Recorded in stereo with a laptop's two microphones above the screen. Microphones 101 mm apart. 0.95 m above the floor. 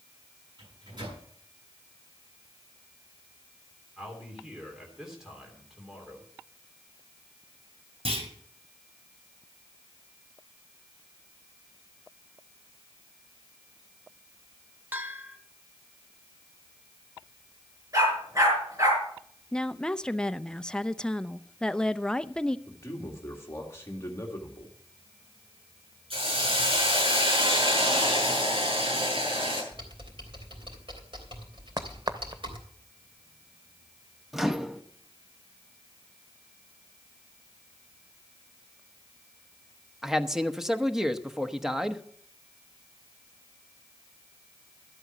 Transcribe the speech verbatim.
I'll be here at this time tomorrow. Now, Master Meadow Mouse had a tunnel that led right beneath... The doom of their flock seemed inevitable. I hadn't seen him for several years before he died.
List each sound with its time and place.
0.6 s a microwave: 50° right (ahead or behind), 9 m
4.0 s a man speaking: 5° right (ahead or behind), 3 m
8.1 s a clunk: 80° right, 5.5 m
14.9 s a bell: 20° right (ahead or behind), 1.2 m
17.9 s a dog barking: 35° right (ahead or behind), 6 m
19.5 s a woman speaking: 10° left (ahead or behind), 0.6 m
22.7 s a man speaking: 25° left (ahead or behind), 2 m
26.1 s a hiss: 65° right (ahead or behind), 7.5 m
29.7 s typing on a keyboard: 55° right (ahead or behind), 3.5 m
31.8 s a crack: 40° right (ahead or behind), 0.8 m
34.3 s a microwave: 5° right (ahead or behind), 0.5 m
40.0 s a man speaking: 5° right (ahead or behind), 1.1 m